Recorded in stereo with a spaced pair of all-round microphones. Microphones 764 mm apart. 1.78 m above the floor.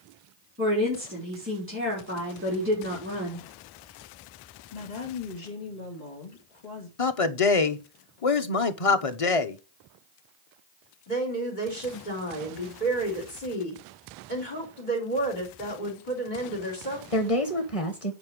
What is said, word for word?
For an instant he seemed terrified, but he did not run. Madame Eugénie Lalande croised... Papa Day? Where's my Papa Day? They knew they should die and be buried at sea, and hoped they would if that would put an end to their suffering. Their days were passed in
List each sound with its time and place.
0.6 s a woman speaking: 15° right (ahead or behind), 3.5 m
4.7 s a woman speaking: 65° left (ahead or behind), 3 m
7.0 s a man speaking: 45° left (ahead or behind), 1.0 m
11.1 s a woman speaking: 80° left, 4 m
17.1 s a woman speaking: 45° left (ahead or behind), 1.5 m